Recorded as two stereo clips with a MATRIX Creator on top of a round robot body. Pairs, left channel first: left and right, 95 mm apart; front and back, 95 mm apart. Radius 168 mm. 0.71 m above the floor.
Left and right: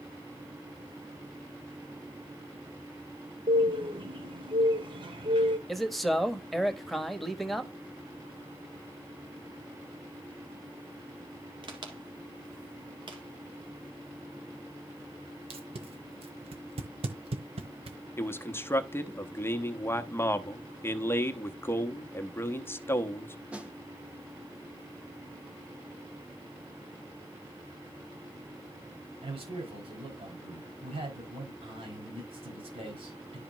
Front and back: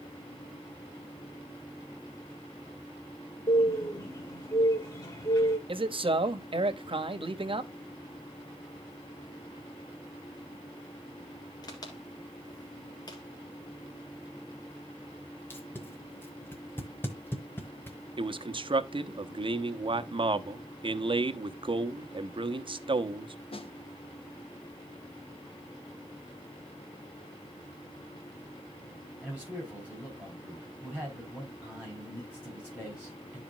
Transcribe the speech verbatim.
Is it so? Eric cried, leaping up. It was constructed of gleaming white marble, inlaid with gold and brilliant stones. And it was fearful to look on, who had but one eye in the midst of his face.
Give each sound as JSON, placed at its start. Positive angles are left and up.
{"t": 3.5, "sound": "a bird", "azimuth_deg": -55, "distance_m": 0.6}
{"t": 5.7, "sound": "a man speaking", "azimuth_deg": 180, "distance_m": 1.4}
{"t": 11.6, "sound": "a crack", "azimuth_deg": -50, "distance_m": 1.9}
{"t": 15.5, "sound": "tape being pulled", "azimuth_deg": -70, "distance_m": 1.2}
{"t": 18.2, "sound": "a man speaking", "azimuth_deg": 155, "distance_m": 0.9}
{"t": 23.5, "sound": "a snare drum", "azimuth_deg": -10, "distance_m": 1.8}
{"t": 29.2, "sound": "a man speaking", "azimuth_deg": -105, "distance_m": 7.5}